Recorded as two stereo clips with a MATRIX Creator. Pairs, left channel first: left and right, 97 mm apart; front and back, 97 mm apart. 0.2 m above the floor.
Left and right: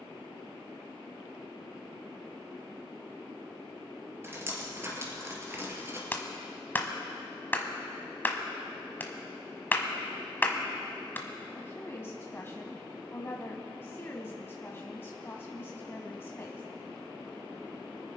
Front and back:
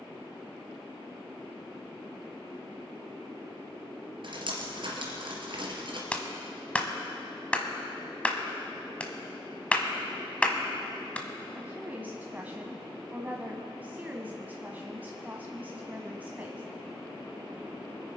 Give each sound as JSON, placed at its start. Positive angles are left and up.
{"t": 4.2, "sound": "dripping", "azimuth_deg": -155, "distance_m": 3.0}
{"t": 6.1, "sound": "a clap", "azimuth_deg": 55, "distance_m": 1.4}
{"t": 11.6, "sound": "a woman speaking", "azimuth_deg": 125, "distance_m": 1.1}